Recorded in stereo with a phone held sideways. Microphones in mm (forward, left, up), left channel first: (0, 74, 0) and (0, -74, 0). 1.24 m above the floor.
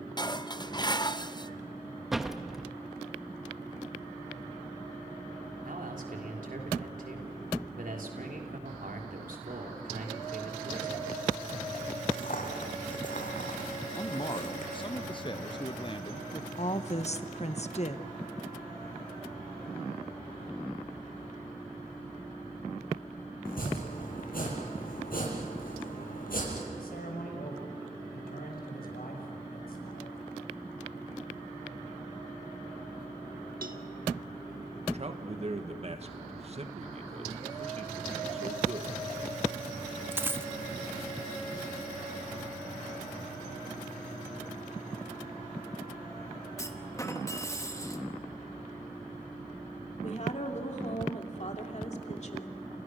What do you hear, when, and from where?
0.2 s dishes clattering: 30° left (ahead or behind), 0.6 m
2.1 s a door slam: centre (ahead or behind), 1.2 m
5.7 s a man speaking: 70° right (ahead or behind), 3.5 m
12.1 s footsteps: 65° left (ahead or behind), 3.5 m; by 14.9 s 50° left (ahead or behind), 4.5 m
14.0 s a man speaking: 35° left (ahead or behind), 0.5 m
16.6 s a woman speaking: 45° left (ahead or behind), 1.2 m
23.4 s chopping: 70° left (ahead or behind), 6.5 m
26.8 s a man speaking: 85° left, 5.5 m
33.6 s a cowbell: 70° right (ahead or behind), 1.2 m
34.9 s a man speaking: 45° right (ahead or behind), 1.5 m
40.1 s a dropped coin: 15° right (ahead or behind), 0.7 m
46.6 s a clunk: 20° left (ahead or behind), 1.3 m
50.0 s a woman speaking: 50° left (ahead or behind), 2.5 m